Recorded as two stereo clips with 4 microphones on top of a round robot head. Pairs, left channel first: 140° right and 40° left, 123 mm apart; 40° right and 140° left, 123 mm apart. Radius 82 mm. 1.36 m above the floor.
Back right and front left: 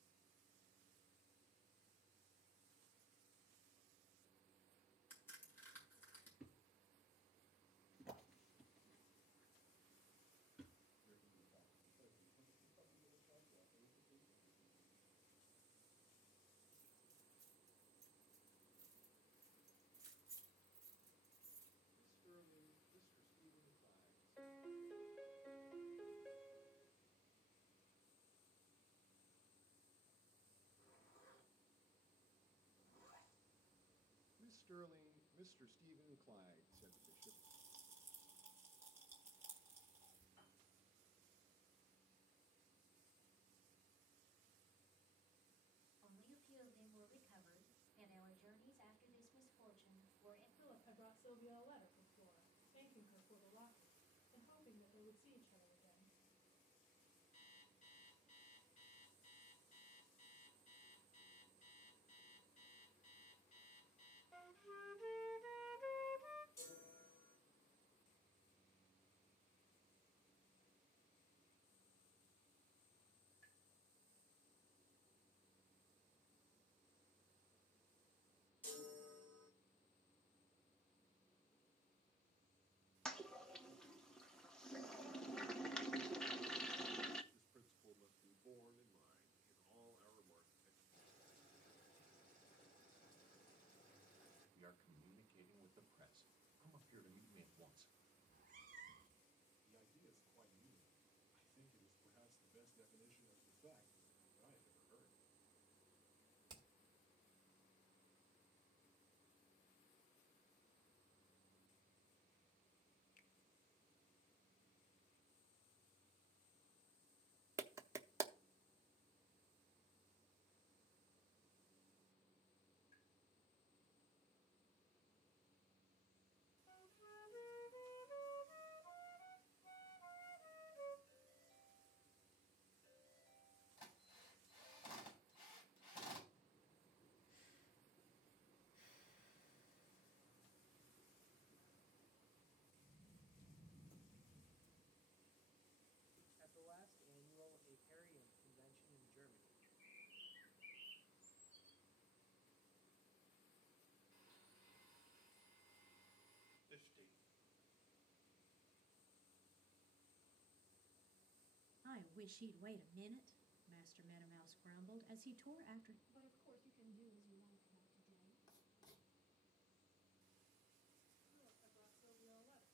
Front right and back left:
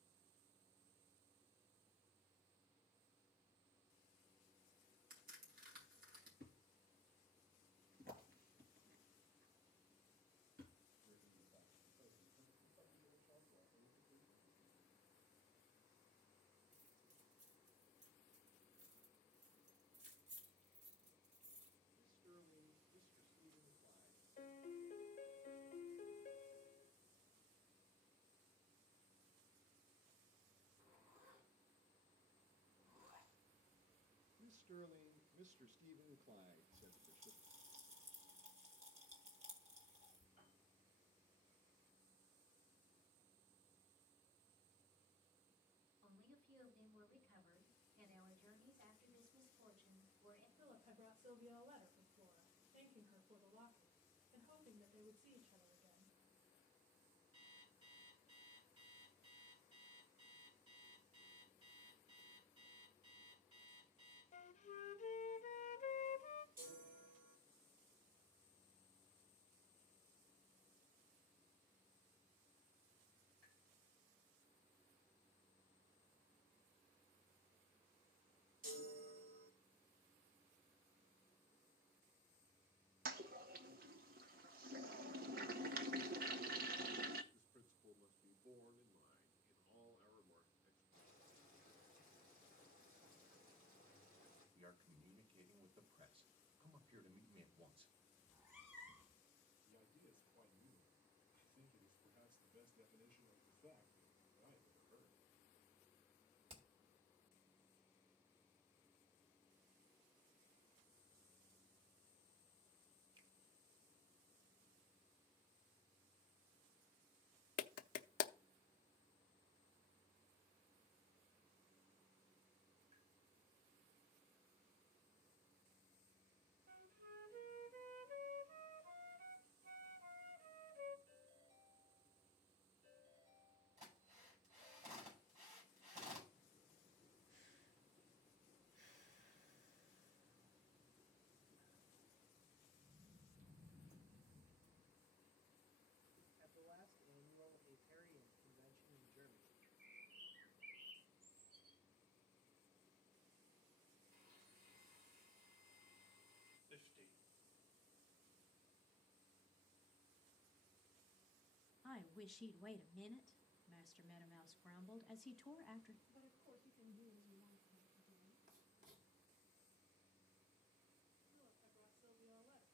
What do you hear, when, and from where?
5.1 s a crack: 145° left, 4.5 m
6.4 s a thud: 125° left, 3 m
11.0 s a man speaking: 155° left, 7.5 m
16.7 s keys jangling: 105° left, 2.0 m
21.9 s a man speaking: 155° left, 4.5 m
24.4 s a piano: 50° right, 0.7 m
30.6 s a zipper: 155° left, 8 m
34.4 s a man speaking: 105° left, 1.1 m
36.7 s a pop: 110° left, 1.5 m
40.4 s a piano: 165° left, 8.5 m
46.0 s a woman speaking: 135° left, 5 m
50.6 s a woman speaking: 175° left, 2.5 m
57.3 s an alarm clock: 175° right, 4 m
64.3 s a flute: 50° right, 0.7 m
66.6 s a chime: 155° left, 8.5 m
73.4 s tapping: 150° left, 4 m
78.6 s a chime: 145° left, 2.5 m
83.0 s a toilet flushing: 135° left, 0.8 m
87.3 s a man speaking: 130° left, 2.5 m
90.9 s boiling: 165° left, 8 m
94.5 s a man speaking: 95° left, 1.9 m
98.3 s a cat meowing: 65° left, 1.8 m
99.7 s a man speaking: 130° left, 4 m
106.5 s hammering: 95° left, 1.8 m
113.2 s a finger snap: 165° right, 0.9 m
117.6 s a clap: 30° right, 0.5 m
122.9 s tapping: 175° left, 6 m
126.7 s a flute: 155° left, 0.9 m
131.1 s a ringtone: 170° left, 9 m
133.8 s a drill: 170° left, 7 m
136.3 s breathing: 175° left, 5.5 m
142.4 s footsteps: 175° right, 4 m; by 146.3 s 155° left, 5 m
146.4 s a man speaking: 130° left, 1.5 m
149.6 s a bird: 145° left, 5 m
154.1 s a blender: 155° left, 5.5 m
156.7 s a man speaking: 100° left, 1.6 m
161.8 s a woman speaking: 50° left, 1.2 m
166.1 s a woman speaking: straight behind, 7 m
168.5 s writing: 160° left, 2 m
171.3 s a woman speaking: 165° left, 4 m